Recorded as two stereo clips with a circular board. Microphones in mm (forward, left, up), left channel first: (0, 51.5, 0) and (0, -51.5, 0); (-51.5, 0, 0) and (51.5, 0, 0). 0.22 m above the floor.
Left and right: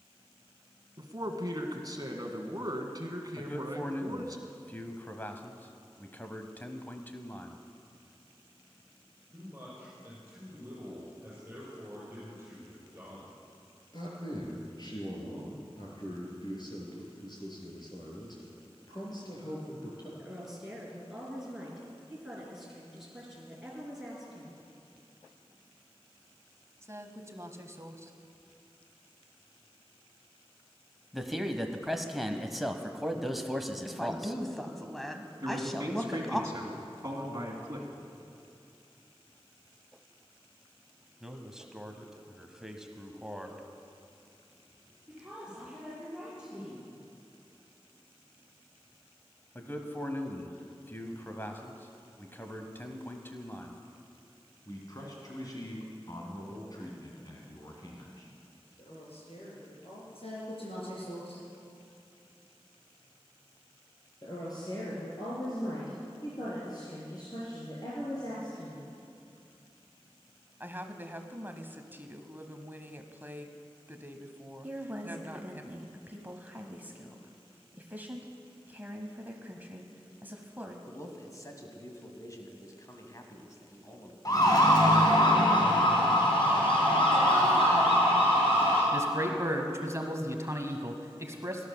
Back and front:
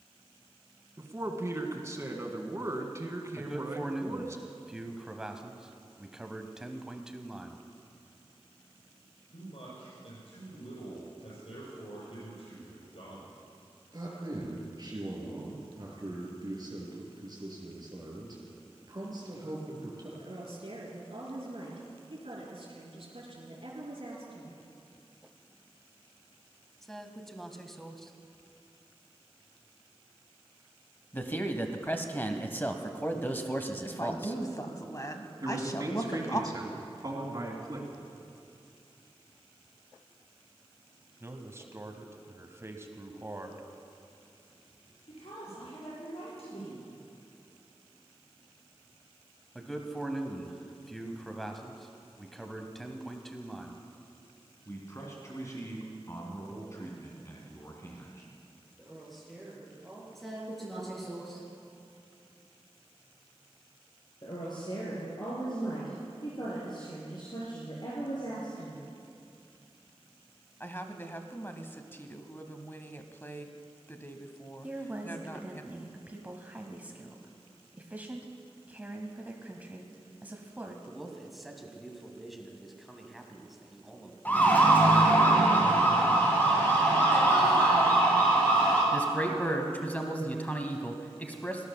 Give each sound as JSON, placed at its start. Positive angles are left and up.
{"t": 1.0, "sound": "a man speaking", "azimuth_deg": -50, "distance_m": 1.7}
{"t": 3.4, "sound": "a man speaking", "azimuth_deg": 70, "distance_m": 1.0}
{"t": 9.3, "sound": "a man speaking", "azimuth_deg": -165, "distance_m": 6.5}
{"t": 13.9, "sound": "a man speaking", "azimuth_deg": 45, "distance_m": 4.5}
{"t": 20.2, "sound": "a woman speaking", "azimuth_deg": -5, "distance_m": 4.0}
{"t": 26.8, "sound": "a woman speaking", "azimuth_deg": -95, "distance_m": 1.1}
{"t": 31.1, "sound": "a man speaking", "azimuth_deg": -175, "distance_m": 0.9}
{"t": 33.9, "sound": "a woman speaking", "azimuth_deg": 180, "distance_m": 1.3}
{"t": 35.4, "sound": "a man speaking", "azimuth_deg": -35, "distance_m": 2.5}
{"t": 41.2, "sound": "a man speaking", "azimuth_deg": -10, "distance_m": 1.3}
{"t": 45.1, "sound": "a woman speaking", "azimuth_deg": -170, "distance_m": 6.5}
{"t": 49.5, "sound": "a man speaking", "azimuth_deg": 95, "distance_m": 1.2}
{"t": 54.6, "sound": "a man speaking", "azimuth_deg": 130, "distance_m": 2.0}
{"t": 58.8, "sound": "a woman speaking", "azimuth_deg": 90, "distance_m": 5.0}
{"t": 60.1, "sound": "a woman speaking", "azimuth_deg": 95, "distance_m": 4.0}
{"t": 64.2, "sound": "a woman speaking", "azimuth_deg": 140, "distance_m": 3.5}
{"t": 70.6, "sound": "a woman speaking", "azimuth_deg": -135, "distance_m": 1.1}
{"t": 74.6, "sound": "a woman speaking", "azimuth_deg": -45, "distance_m": 1.1}
{"t": 80.9, "sound": "a man speaking", "azimuth_deg": 90, "distance_m": 1.8}
{"t": 84.2, "sound": "a siren", "azimuth_deg": 115, "distance_m": 2.5}
{"t": 88.9, "sound": "a man speaking", "azimuth_deg": -120, "distance_m": 1.1}